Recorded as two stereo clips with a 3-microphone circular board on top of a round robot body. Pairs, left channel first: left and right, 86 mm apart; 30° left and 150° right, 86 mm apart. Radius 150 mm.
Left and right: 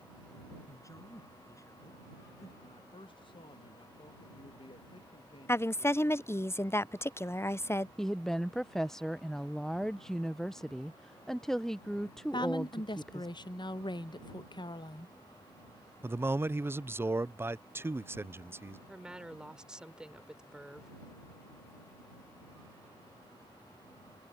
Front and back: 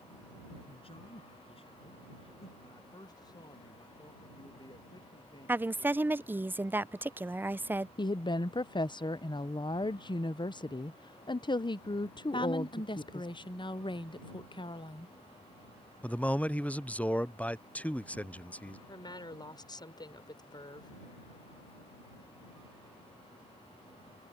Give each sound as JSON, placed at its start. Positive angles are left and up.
{"t": 0.7, "sound": "a man speaking", "azimuth_deg": 35}
{"t": 2.6, "sound": "a man speaking", "azimuth_deg": 70}
{"t": 5.5, "sound": "a woman speaking", "azimuth_deg": 145}
{"t": 8.0, "sound": "a woman speaking", "azimuth_deg": 5}
{"t": 12.3, "sound": "a woman speaking", "azimuth_deg": 55}
{"t": 16.0, "sound": "a man speaking", "azimuth_deg": -40}
{"t": 18.9, "sound": "a woman speaking", "azimuth_deg": -10}